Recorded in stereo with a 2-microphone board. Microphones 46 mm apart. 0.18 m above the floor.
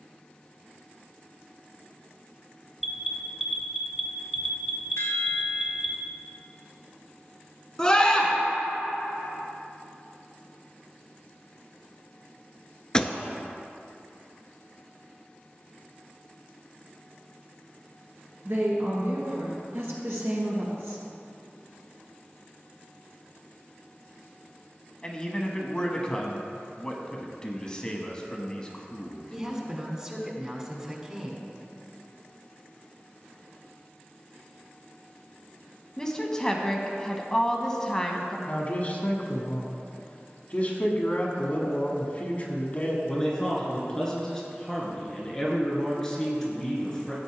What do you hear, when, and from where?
2.8 s an alarm: 5° right (ahead or behind), 1.4 m
5.0 s a chime: 70° left (ahead or behind), 2.5 m
7.8 s a scream: 15° left (ahead or behind), 1.7 m
12.9 s a pop: 20° left (ahead or behind), 0.5 m
18.4 s a woman speaking: 65° right (ahead or behind), 2.5 m
25.0 s a man speaking: 20° left (ahead or behind), 1.1 m
29.3 s a woman speaking: 15° right (ahead or behind), 1.5 m
36.0 s a woman speaking: 15° left (ahead or behind), 1.0 m
38.5 s a man speaking: 35° left (ahead or behind), 1.2 m
43.1 s a man speaking: 10° left (ahead or behind), 2 m